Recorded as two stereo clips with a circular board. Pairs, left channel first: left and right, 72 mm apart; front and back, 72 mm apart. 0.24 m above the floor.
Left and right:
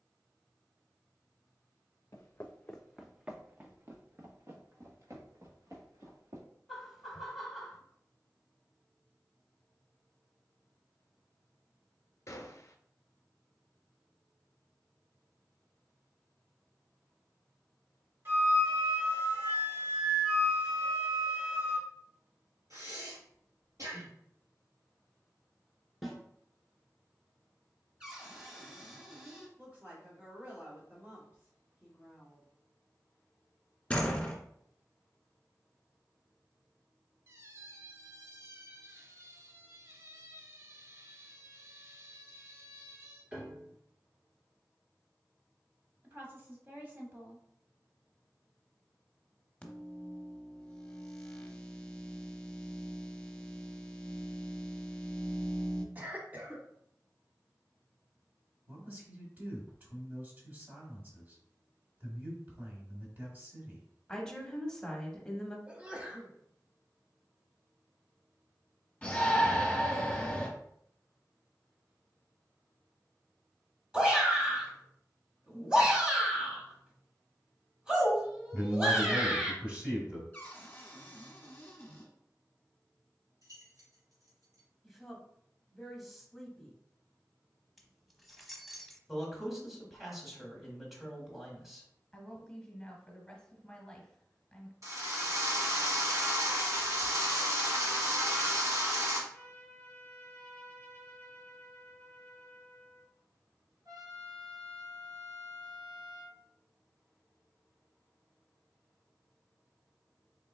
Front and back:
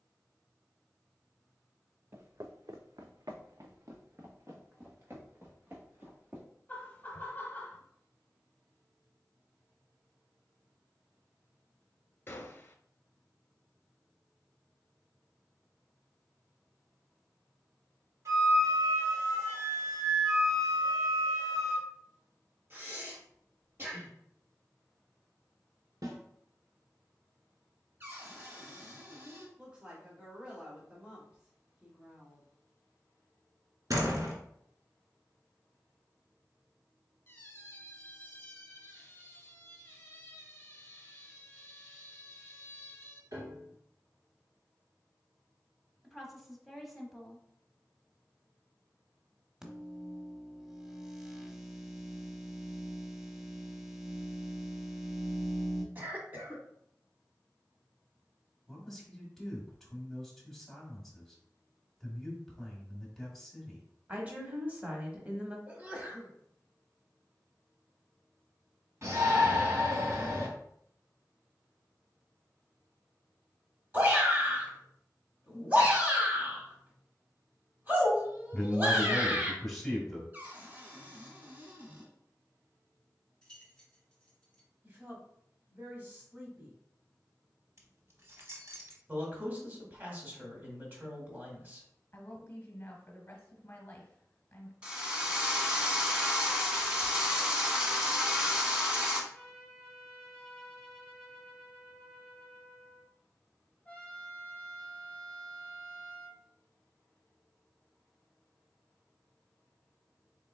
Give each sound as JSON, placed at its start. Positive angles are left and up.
{"t": 2.1, "sound": "footsteps", "azimuth_deg": 135, "distance_m": 0.8}
{"t": 6.7, "sound": "laughter", "azimuth_deg": -5, "distance_m": 1.0}
{"t": 12.3, "sound": "a gunshot", "azimuth_deg": 50, "distance_m": 0.5}
{"t": 18.2, "sound": "a flute", "azimuth_deg": -145, "distance_m": 2.5}
{"t": 22.7, "sound": "breathing", "azimuth_deg": -125, "distance_m": 2.5}
{"t": 26.0, "sound": "a snare drum", "azimuth_deg": 180, "distance_m": 1.2}
{"t": 28.0, "sound": "a cupboard door", "azimuth_deg": -160, "distance_m": 1.4}
{"t": 29.6, "sound": "a woman speaking", "azimuth_deg": -125, "distance_m": 1.8}
{"t": 33.9, "sound": "a door slam", "azimuth_deg": 165, "distance_m": 2.0}
{"t": 37.3, "sound": "a squeak", "azimuth_deg": -55, "distance_m": 1.0}
{"t": 43.3, "sound": "a piano", "azimuth_deg": -160, "distance_m": 1.9}
{"t": 46.0, "sound": "a woman speaking", "azimuth_deg": -90, "distance_m": 1.3}
{"t": 49.6, "sound": "a microwave", "azimuth_deg": 120, "distance_m": 0.7}
{"t": 56.0, "sound": "a cough", "azimuth_deg": -135, "distance_m": 1.3}
{"t": 58.7, "sound": "a man speaking", "azimuth_deg": -80, "distance_m": 1.5}
{"t": 64.1, "sound": "a woman speaking", "azimuth_deg": 155, "distance_m": 1.0}
{"t": 65.7, "sound": "a sneeze", "azimuth_deg": -145, "distance_m": 1.2}
{"t": 69.0, "sound": "a shout", "azimuth_deg": 170, "distance_m": 2.0}
{"t": 73.9, "sound": "a shout", "azimuth_deg": -155, "distance_m": 1.7}
{"t": 78.5, "sound": "a man speaking", "azimuth_deg": -80, "distance_m": 1.7}
{"t": 80.3, "sound": "a cupboard door", "azimuth_deg": 140, "distance_m": 1.1}
{"t": 83.4, "sound": "keys jangling", "azimuth_deg": -80, "distance_m": 1.8}
{"t": 84.8, "sound": "a woman speaking", "azimuth_deg": 180, "distance_m": 1.3}
{"t": 87.8, "sound": "keys jangling", "azimuth_deg": 180, "distance_m": 0.8}
{"t": 89.1, "sound": "a man speaking", "azimuth_deg": -175, "distance_m": 1.5}
{"t": 92.1, "sound": "a woman speaking", "azimuth_deg": 25, "distance_m": 1.1}
{"t": 94.8, "sound": "a drill", "azimuth_deg": -110, "distance_m": 1.4}
{"t": 99.3, "sound": "a trumpet", "azimuth_deg": 65, "distance_m": 1.6}
{"t": 103.8, "sound": "a trumpet", "azimuth_deg": -70, "distance_m": 1.9}